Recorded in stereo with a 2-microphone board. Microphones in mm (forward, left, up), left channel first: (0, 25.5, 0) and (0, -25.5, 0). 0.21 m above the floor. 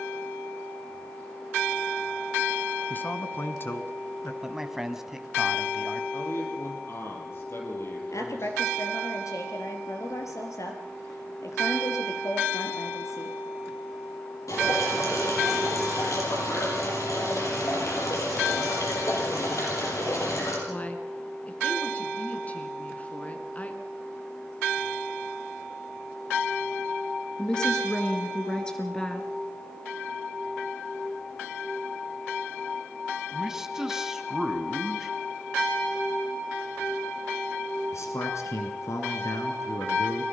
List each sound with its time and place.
2.9 s a man speaking: 35° left (ahead or behind), 1.2 m; by 4.3 s 45° left (ahead or behind), 1.9 m
4.4 s a man speaking: 10° right (ahead or behind), 1.4 m
6.1 s a man speaking: 50° left (ahead or behind), 4.5 m
8.1 s a woman speaking: 70° left (ahead or behind), 4 m
14.5 s dripping: 75° left (ahead or behind), 7 m
20.7 s a woman speaking: 25° left (ahead or behind), 2.5 m
27.4 s a woman speaking: 15° left (ahead or behind), 3 m
33.3 s a man speaking: 10° right (ahead or behind), 1.9 m
37.9 s a man speaking: 60° left (ahead or behind), 2.0 m